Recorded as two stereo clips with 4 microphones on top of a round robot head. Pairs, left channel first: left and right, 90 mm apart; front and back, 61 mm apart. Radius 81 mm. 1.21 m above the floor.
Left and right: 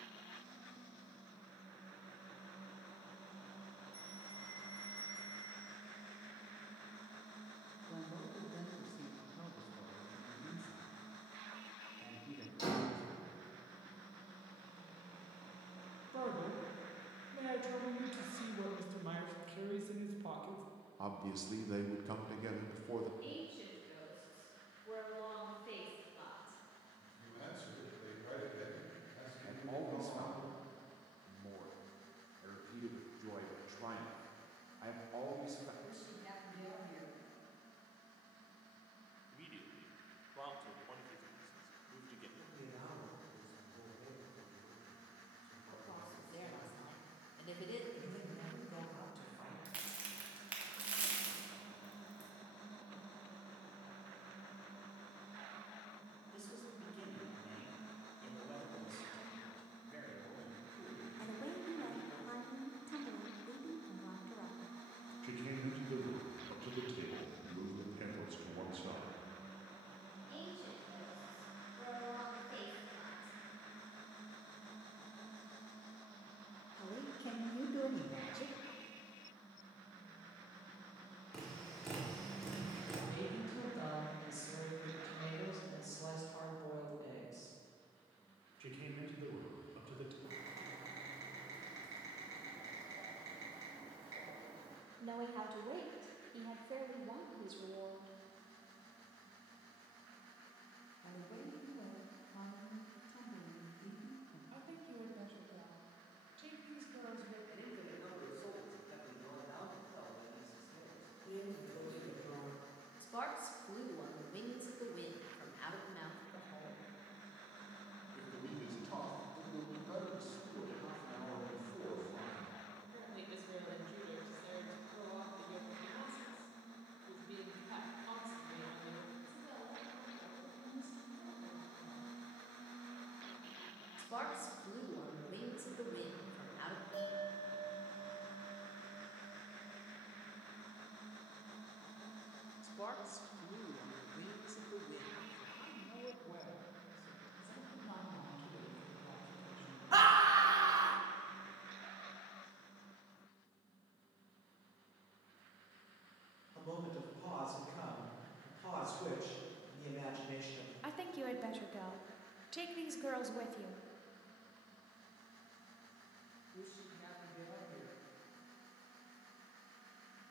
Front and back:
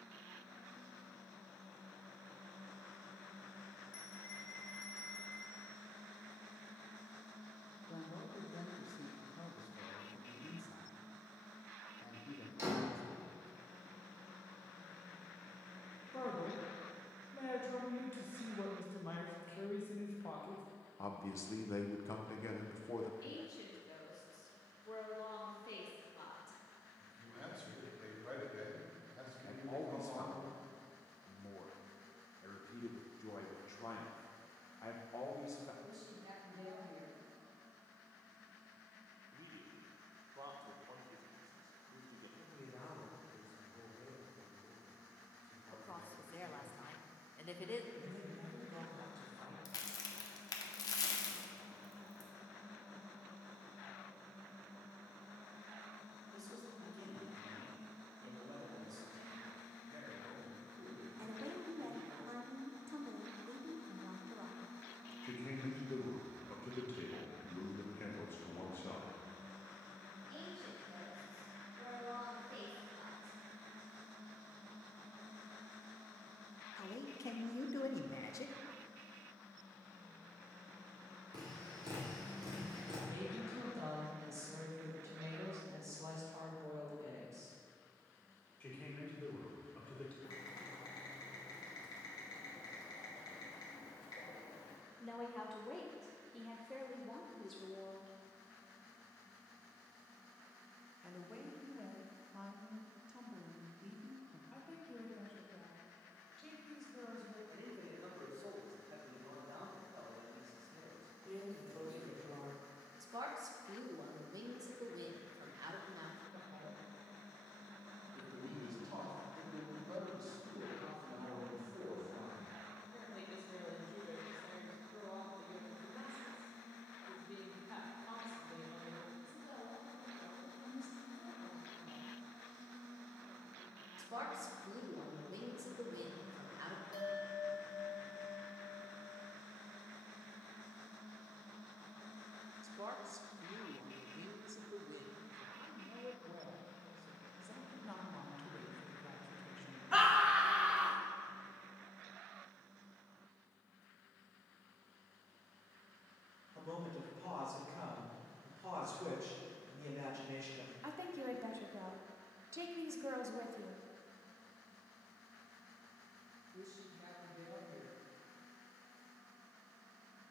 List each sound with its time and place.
3.9 s a bell: 40° left, 0.8 m
7.9 s a man speaking: 10° left, 0.9 m
12.6 s a door slam: 130° left, 2.5 m
16.1 s a man speaking: 65° right, 0.8 m
21.0 s a man speaking: 45° right, 0.6 m
23.2 s a woman speaking: 20° left, 1.5 m
27.0 s a man speaking: 105° left, 2 m
29.4 s a man speaking: 40° right, 0.9 m
35.8 s a woman speaking: 175° right, 2 m
39.3 s a man speaking: 175° left, 0.8 m
42.4 s a man speaking: 60° right, 1.5 m
45.7 s a woman speaking: 60° left, 0.7 m
47.9 s a man speaking: straight behind, 2 m
49.6 s a crack: 15° right, 0.8 m
56.3 s a man speaking: 175° left, 1.7 m
61.2 s a woman speaking: 150° left, 0.9 m
65.2 s a man speaking: 65° right, 0.9 m
70.3 s a woman speaking: 165° right, 1.6 m
76.8 s a man speaking: 35° left, 0.6 m
81.3 s tapping: straight behind, 1.5 m
83.1 s a woman speaking: 140° left, 1.9 m
88.6 s a man speaking: 70° right, 1.3 m
90.2 s typing on a keyboard: 30° right, 1.1 m
95.0 s a woman speaking: 90° right, 0.6 m
101.0 s a woman speaking: 105° left, 1.1 m
104.5 s a woman speaking: 90° right, 1.3 m
107.5 s a man speaking: 150° left, 1.9 m
111.3 s a drawer: 105° left, 1.1 m
113.0 s a woman speaking: 160° left, 1.1 m
118.2 s a man speaking: 175° left, 1.6 m
122.9 s a woman speaking: 80° right, 1.2 m
129.2 s a woman speaking: 10° right, 1.5 m
134.0 s a woman speaking: 155° left, 1.2 m
136.9 s a bell: 15° left, 1.0 m
142.6 s a woman speaking: 150° left, 0.6 m
145.6 s a woman speaking: 150° left, 1.0 m
147.4 s a woman speaking: 90° left, 1.2 m
149.9 s a scream: 115° right, 0.7 m
156.6 s a man speaking: 145° left, 2.5 m
160.8 s a woman speaking: 175° right, 0.7 m
166.5 s a woman speaking: 155° left, 1.4 m